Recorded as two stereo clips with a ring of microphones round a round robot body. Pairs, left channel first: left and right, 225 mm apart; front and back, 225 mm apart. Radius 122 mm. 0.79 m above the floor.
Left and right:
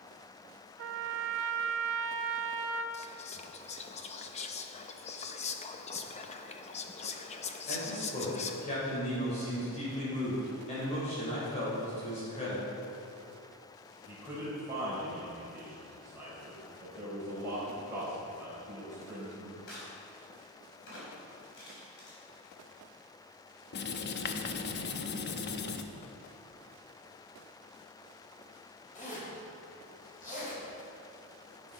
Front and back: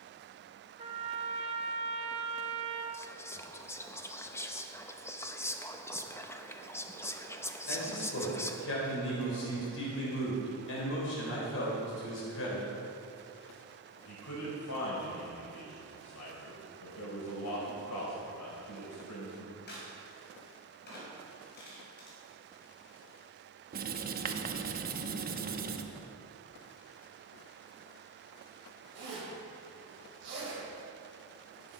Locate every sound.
0.8 s a trumpet: 115° right, 0.7 m
2.9 s whispering: 65° left, 0.7 m
7.7 s a man speaking: 25° left, 3.5 m
14.1 s a man speaking: 10° right, 4.5 m
19.7 s a crack: 40° left, 4 m
23.7 s writing: 130° left, 0.8 m
28.9 s a zipper: 145° left, 4 m